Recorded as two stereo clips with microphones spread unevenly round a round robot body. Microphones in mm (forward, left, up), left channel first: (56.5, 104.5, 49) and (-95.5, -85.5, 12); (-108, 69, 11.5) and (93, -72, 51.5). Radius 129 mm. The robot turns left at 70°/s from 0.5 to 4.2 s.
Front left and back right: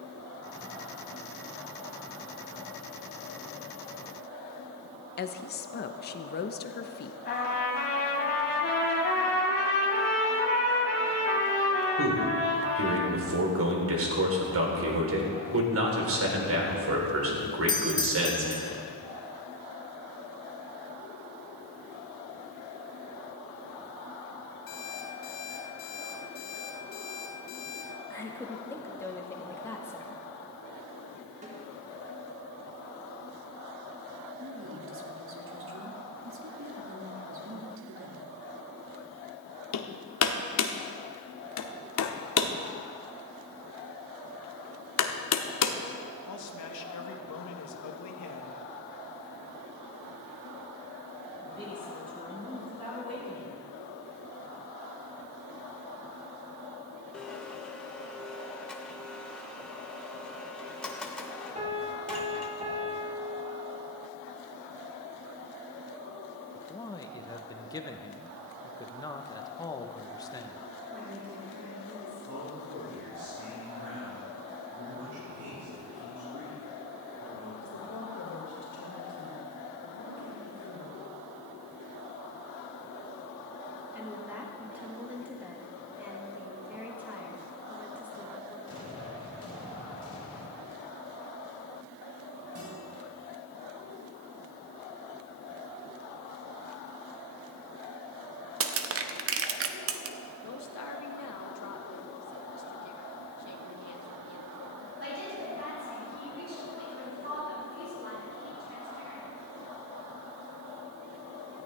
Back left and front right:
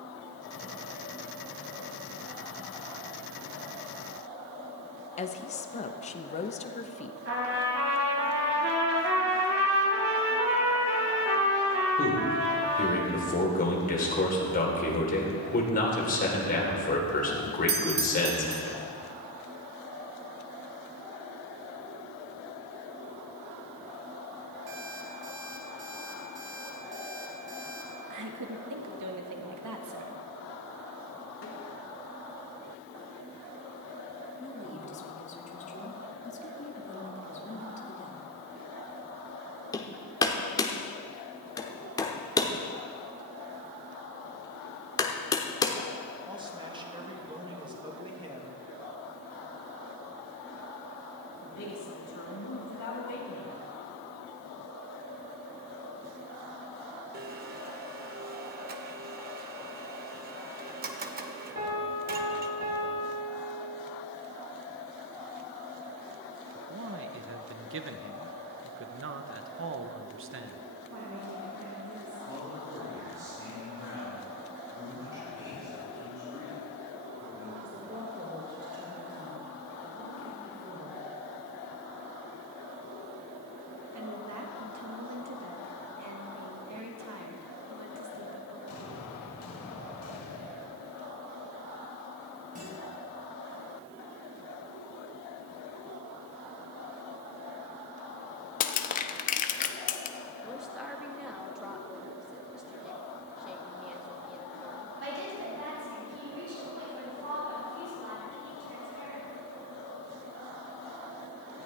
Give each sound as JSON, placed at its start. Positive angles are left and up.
{"t": 5.2, "sound": "a woman speaking", "azimuth_deg": 100, "distance_m": 0.9}
{"t": 7.2, "sound": "a trumpet", "azimuth_deg": 0, "distance_m": 2.5}
{"t": 12.0, "sound": "a man speaking", "azimuth_deg": -160, "distance_m": 3.5}
{"t": 17.7, "sound": "a doorbell", "azimuth_deg": -20, "distance_m": 1.0}
{"t": 24.7, "sound": "an alarm clock", "azimuth_deg": 10, "distance_m": 4.0}
{"t": 28.1, "sound": "a woman speaking", "azimuth_deg": -30, "distance_m": 1.4}
{"t": 31.4, "sound": "a snare drum", "azimuth_deg": 175, "distance_m": 3.0}
{"t": 34.4, "sound": "a woman speaking", "azimuth_deg": -155, "distance_m": 1.8}
{"t": 39.7, "sound": "hammering", "azimuth_deg": 65, "distance_m": 1.0}
{"t": 46.3, "sound": "a man speaking", "azimuth_deg": 40, "distance_m": 1.3}
{"t": 51.4, "sound": "a woman speaking", "azimuth_deg": 160, "distance_m": 4.5}
{"t": 57.1, "sound": "a blender", "azimuth_deg": -25, "distance_m": 0.7}
{"t": 61.5, "sound": "a piano", "azimuth_deg": -70, "distance_m": 3.0}
{"t": 66.5, "sound": "a man speaking", "azimuth_deg": -30, "distance_m": 0.7}
{"t": 70.9, "sound": "a woman speaking", "azimuth_deg": -70, "distance_m": 2.0}
{"t": 72.2, "sound": "a man speaking", "azimuth_deg": -115, "distance_m": 6.5}
{"t": 77.6, "sound": "a woman speaking", "azimuth_deg": 25, "distance_m": 3.0}
{"t": 83.9, "sound": "a woman speaking", "azimuth_deg": -50, "distance_m": 1.8}
{"t": 88.7, "sound": "an explosion", "azimuth_deg": 125, "distance_m": 4.5}
{"t": 92.5, "sound": "a guitar", "azimuth_deg": -95, "distance_m": 6.5}
{"t": 98.6, "sound": "crushing", "azimuth_deg": -160, "distance_m": 0.9}
{"t": 100.4, "sound": "a woman speaking", "azimuth_deg": 55, "distance_m": 1.6}
{"t": 105.0, "sound": "a woman speaking", "azimuth_deg": -75, "distance_m": 6.5}